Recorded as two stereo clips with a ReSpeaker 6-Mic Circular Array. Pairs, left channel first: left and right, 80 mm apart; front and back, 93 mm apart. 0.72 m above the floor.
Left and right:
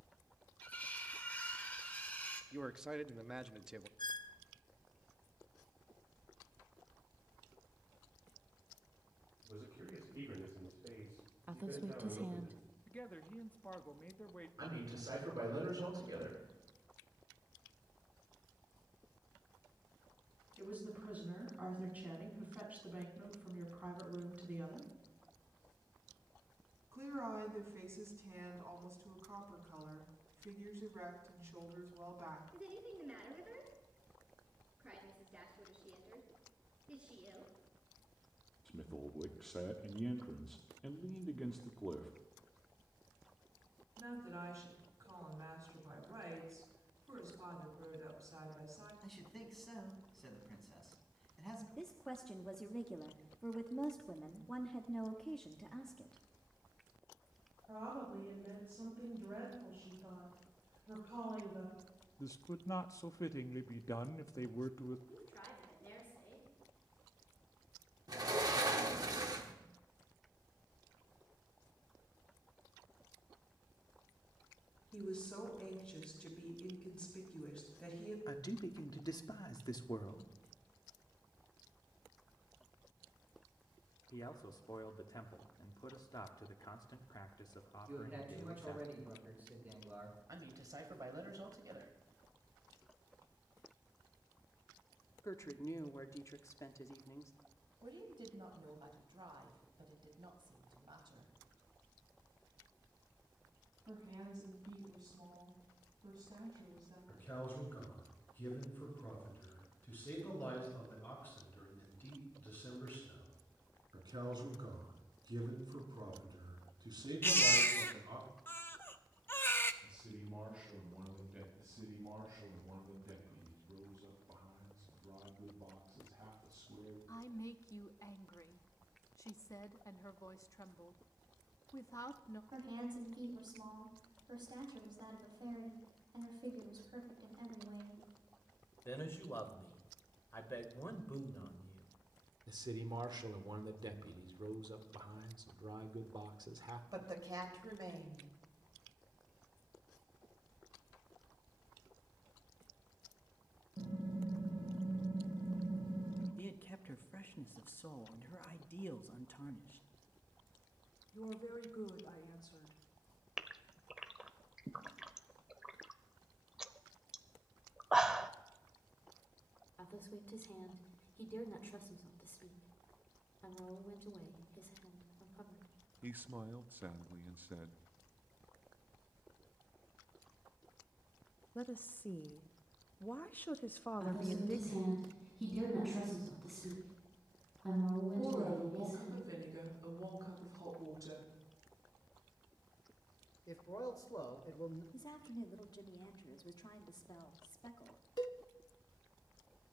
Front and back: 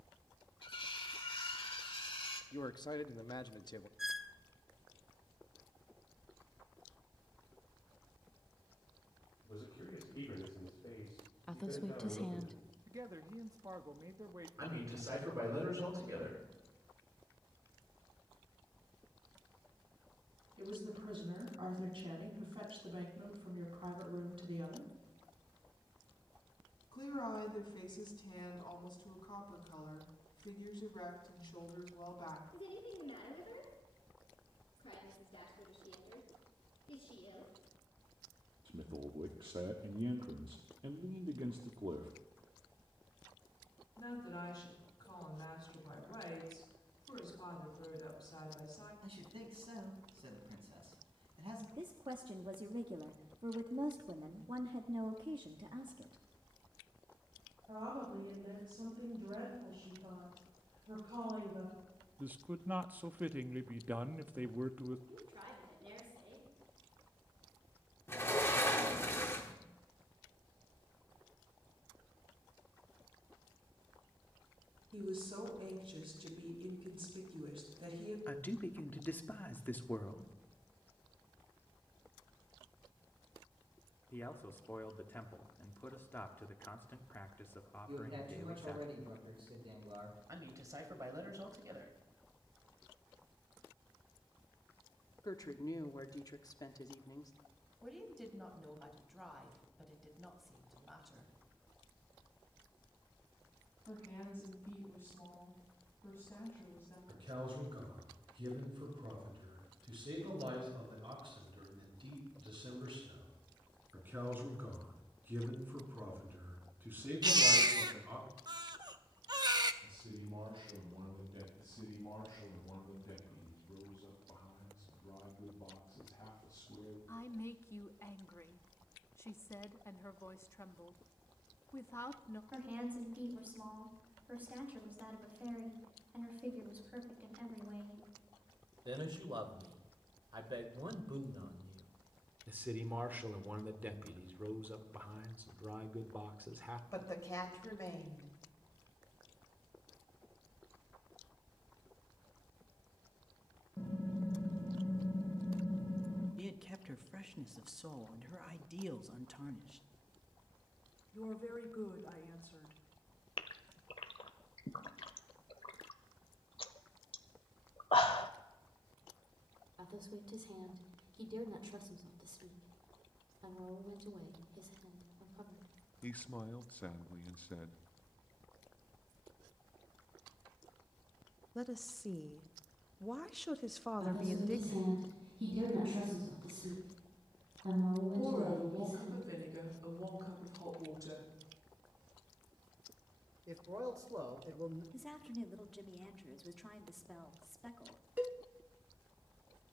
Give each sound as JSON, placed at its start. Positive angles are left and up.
{"t": 0.6, "sound": "cutlery clinking", "azimuth_deg": 20, "distance_m": 1.7}
{"t": 2.5, "sound": "a man speaking", "azimuth_deg": -10, "distance_m": 0.7}
{"t": 4.0, "sound": "a squeak", "azimuth_deg": 95, "distance_m": 0.5}
{"t": 9.4, "sound": "a man speaking", "azimuth_deg": -45, "distance_m": 4.0}
{"t": 11.5, "sound": "a woman speaking", "azimuth_deg": -70, "distance_m": 0.8}
{"t": 12.9, "sound": "a man speaking", "azimuth_deg": 150, "distance_m": 1.0}
{"t": 14.6, "sound": "a man speaking", "azimuth_deg": -125, "distance_m": 10.0}
{"t": 20.6, "sound": "a woman speaking", "azimuth_deg": -160, "distance_m": 6.0}
{"t": 26.9, "sound": "a woman speaking", "azimuth_deg": -35, "distance_m": 5.0}
{"t": 32.5, "sound": "a woman speaking", "azimuth_deg": -15, "distance_m": 8.0}
{"t": 38.6, "sound": "a man speaking", "azimuth_deg": 175, "distance_m": 1.3}
{"t": 44.0, "sound": "a woman speaking", "azimuth_deg": -45, "distance_m": 8.5}
{"t": 49.0, "sound": "a man speaking", "azimuth_deg": 180, "distance_m": 4.5}
{"t": 51.8, "sound": "a woman speaking", "azimuth_deg": 170, "distance_m": 1.1}
{"t": 57.7, "sound": "a woman speaking", "azimuth_deg": -150, "distance_m": 5.5}
{"t": 62.2, "sound": "a man speaking", "azimuth_deg": 115, "distance_m": 0.7}
{"t": 65.1, "sound": "a woman speaking", "azimuth_deg": 155, "distance_m": 9.0}
{"t": 68.1, "sound": "a sliding door", "azimuth_deg": -60, "distance_m": 1.8}
{"t": 74.9, "sound": "a woman speaking", "azimuth_deg": 170, "distance_m": 5.5}
{"t": 78.3, "sound": "a man speaking", "azimuth_deg": 65, "distance_m": 1.4}
{"t": 84.1, "sound": "a man speaking", "azimuth_deg": 65, "distance_m": 1.4}
{"t": 87.9, "sound": "a man speaking", "azimuth_deg": -160, "distance_m": 8.5}
{"t": 90.3, "sound": "a man speaking", "azimuth_deg": -130, "distance_m": 3.5}
{"t": 95.2, "sound": "a woman speaking", "azimuth_deg": 45, "distance_m": 1.2}
{"t": 97.8, "sound": "a woman speaking", "azimuth_deg": -90, "distance_m": 3.5}
{"t": 103.9, "sound": "a woman speaking", "azimuth_deg": -65, "distance_m": 5.0}
{"t": 107.1, "sound": "a man speaking", "azimuth_deg": 155, "distance_m": 9.5}
{"t": 113.9, "sound": "a man speaking", "azimuth_deg": -110, "distance_m": 6.0}
{"t": 117.2, "sound": "a baby crying", "azimuth_deg": 145, "distance_m": 0.8}
{"t": 119.8, "sound": "a man speaking", "azimuth_deg": -165, "distance_m": 5.0}
{"t": 121.5, "sound": "a man speaking", "azimuth_deg": -50, "distance_m": 4.0}
{"t": 127.1, "sound": "a woman speaking", "azimuth_deg": 55, "distance_m": 0.9}
{"t": 132.5, "sound": "a woman speaking", "azimuth_deg": -110, "distance_m": 5.5}
{"t": 138.8, "sound": "a man speaking", "azimuth_deg": 145, "distance_m": 2.5}
{"t": 142.5, "sound": "a man speaking", "azimuth_deg": -110, "distance_m": 1.8}
{"t": 146.9, "sound": "a woman speaking", "azimuth_deg": -55, "distance_m": 3.5}
{"t": 153.8, "sound": "typing on a keyboard", "azimuth_deg": -70, "distance_m": 7.0}
{"t": 156.4, "sound": "a man speaking", "azimuth_deg": 100, "distance_m": 1.1}
{"t": 161.1, "sound": "a woman speaking", "azimuth_deg": 65, "distance_m": 2.5}
{"t": 163.4, "sound": "a gasp", "azimuth_deg": -10, "distance_m": 0.9}
{"t": 169.8, "sound": "a woman speaking", "azimuth_deg": 150, "distance_m": 2.5}
{"t": 176.0, "sound": "a man speaking", "azimuth_deg": -55, "distance_m": 0.6}
{"t": 181.6, "sound": "a woman speaking", "azimuth_deg": 85, "distance_m": 0.6}
{"t": 184.0, "sound": "a woman speaking", "azimuth_deg": 180, "distance_m": 6.5}
{"t": 188.2, "sound": "a woman speaking", "azimuth_deg": -130, "distance_m": 8.0}
{"t": 193.5, "sound": "a man speaking", "azimuth_deg": 130, "distance_m": 2.0}
{"t": 194.9, "sound": "a woman speaking", "azimuth_deg": 90, "distance_m": 1.5}
{"t": 198.2, "sound": "a cowbell", "azimuth_deg": 110, "distance_m": 1.0}